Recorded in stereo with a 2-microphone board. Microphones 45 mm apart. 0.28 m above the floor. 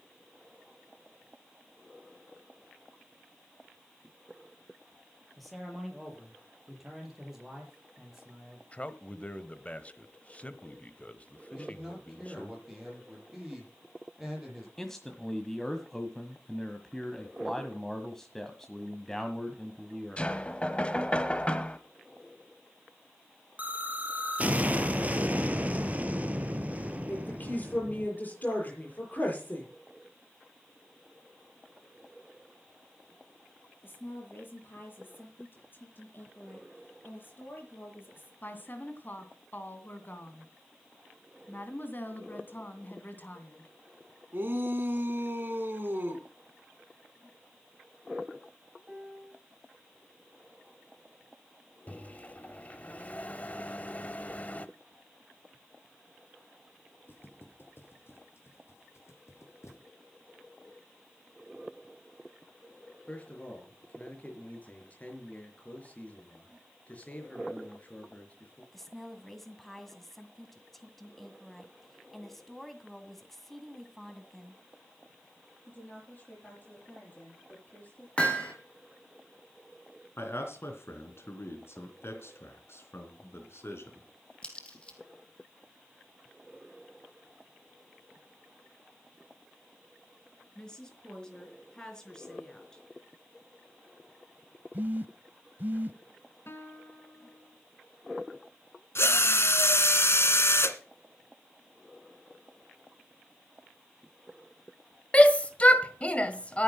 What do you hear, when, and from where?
5.4 s a man speaking: centre (ahead or behind), 5.5 m; by 8.6 s 10° right (ahead or behind), 7 m
8.7 s a man speaking: 30° left (ahead or behind), 1.1 m
11.6 s a man speaking: 5° right (ahead or behind), 8 m
14.8 s a man speaking: 10° left (ahead or behind), 1.5 m
20.2 s knocking: 25° left (ahead or behind), 1.0 m
23.6 s an explosion: 35° right (ahead or behind), 1.9 m
27.1 s a woman speaking: 40° left (ahead or behind), 8 m
33.8 s a woman speaking: 45° left (ahead or behind), 6.5 m
38.4 s a woman speaking: 40° left (ahead or behind), 3 m
44.3 s a shout: 50° right (ahead or behind), 3.5 m
48.9 s a piano: 15° right (ahead or behind), 2.5 m
51.9 s a microwave: 35° left (ahead or behind), 1.0 m
57.1 s footsteps: 45° left (ahead or behind), 4.5 m; by 59.8 s 80° left, 4 m
63.1 s a man speaking: 30° left (ahead or behind), 5.5 m
68.7 s a woman speaking: 5° left (ahead or behind), 2 m
75.7 s a woman speaking: 30° left (ahead or behind), 9 m
78.2 s hammering: 25° left (ahead or behind), 3 m
80.2 s a man speaking: 60° left (ahead or behind), 3.5 m
84.4 s a crack: 25° left (ahead or behind), 3 m
90.5 s a woman speaking: 15° left (ahead or behind), 4.5 m
94.7 s a phone buzzing: 40° right (ahead or behind), 0.8 m
96.5 s a guitar: 55° left (ahead or behind), 2.0 m
99.0 s a drill: 60° left (ahead or behind), 1.4 m
105.1 s a shout: 30° left (ahead or behind), 1.7 m